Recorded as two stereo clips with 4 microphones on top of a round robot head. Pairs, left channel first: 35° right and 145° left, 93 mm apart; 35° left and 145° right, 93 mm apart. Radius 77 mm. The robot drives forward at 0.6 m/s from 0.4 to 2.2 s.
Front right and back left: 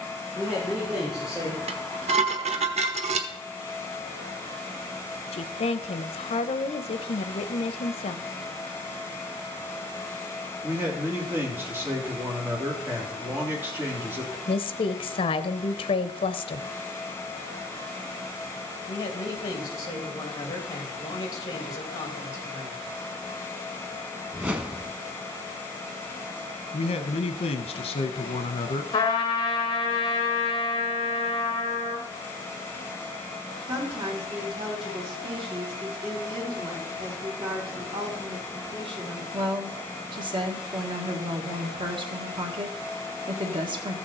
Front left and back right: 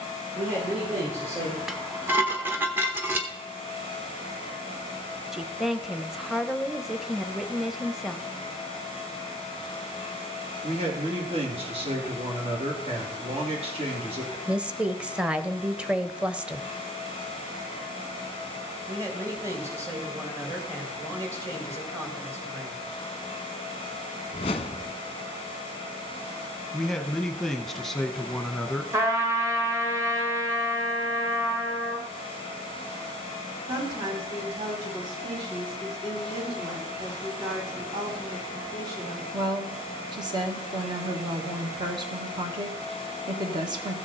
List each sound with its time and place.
0.3 s a man speaking: 130° right, 3.5 m; by 1.6 s 135° right, 4 m
1.7 s dishes clattering: 130° left, 0.7 m; by 3.3 s 145° left, 0.9 m
5.3 s a woman speaking: 55° right, 0.7 m
10.6 s a man speaking: 150° right, 3 m
14.5 s a woman speaking: 65° right, 0.8 m
18.9 s a man speaking: 85° right, 2.5 m
24.3 s a whoosh: 70° left, 0.6 m
26.7 s a man speaking: 50° right, 0.9 m
28.9 s a trumpet: 85° right, 1.8 m
33.7 s a woman speaking: straight behind, 4.5 m
39.3 s a woman speaking: 175° left, 1.8 m